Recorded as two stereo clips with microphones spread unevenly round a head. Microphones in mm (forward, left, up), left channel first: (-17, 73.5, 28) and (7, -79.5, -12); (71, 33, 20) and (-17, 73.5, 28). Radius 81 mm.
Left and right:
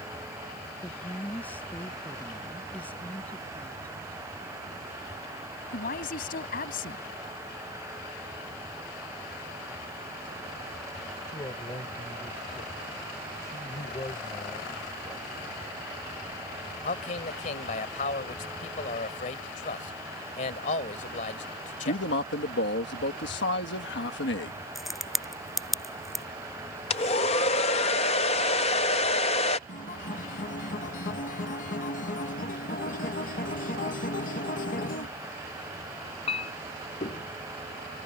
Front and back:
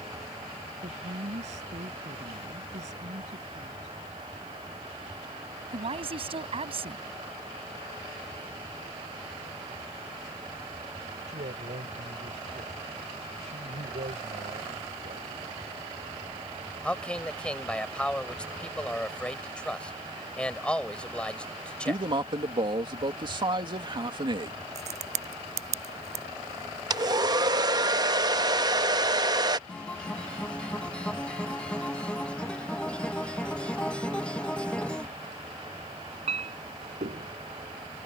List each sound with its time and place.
0.8 s a woman speaking: straight behind
5.7 s a woman speaking: 135° left
11.3 s a man speaking: 165° left
16.8 s a man speaking: 55° left
21.9 s a man speaking: 115° left
24.8 s a crack: 175° right
26.9 s a hair dryer: 125° left
29.7 s a guitar: 55° left
36.3 s a clink: 150° left